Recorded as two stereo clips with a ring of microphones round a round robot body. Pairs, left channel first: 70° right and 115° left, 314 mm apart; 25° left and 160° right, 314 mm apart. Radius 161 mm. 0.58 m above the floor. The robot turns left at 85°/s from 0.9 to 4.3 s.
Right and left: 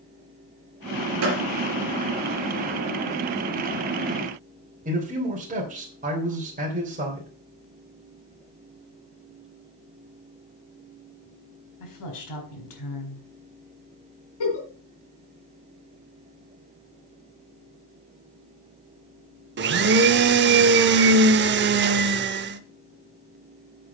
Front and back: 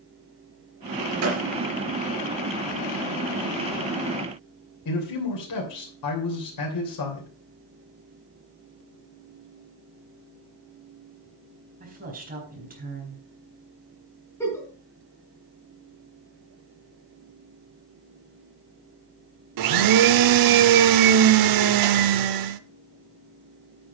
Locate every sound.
1.2 s a gunshot: 160° left, 3 m; by 1.4 s 140° left, 3 m
4.8 s a man speaking: 45° left, 3 m
11.8 s a woman speaking: 95° right, 4.5 m
14.4 s a giggle: 60° right, 4 m
19.6 s a blender: 170° left, 0.7 m